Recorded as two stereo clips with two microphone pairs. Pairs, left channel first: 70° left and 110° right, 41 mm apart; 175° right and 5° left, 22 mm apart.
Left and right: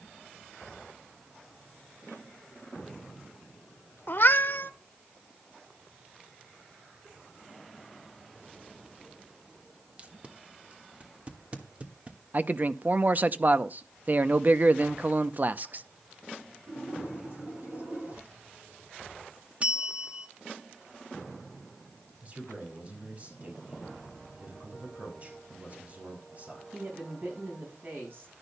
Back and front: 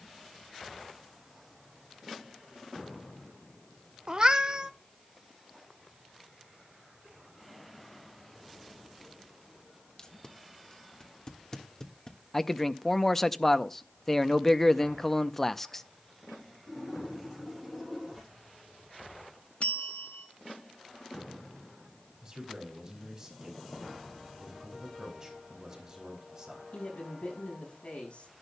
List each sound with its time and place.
4.1 s a cat meowing: 50° left, 0.7 m
10.0 s tape being pulled: 140° right, 1.2 m
12.3 s a man speaking: 105° right, 0.6 m
16.7 s a splash: 80° right, 8.5 m
19.6 s a bell: 165° right, 0.9 m
22.2 s a man speaking: 60° right, 5.5 m
26.7 s a woman speaking: 145° right, 7 m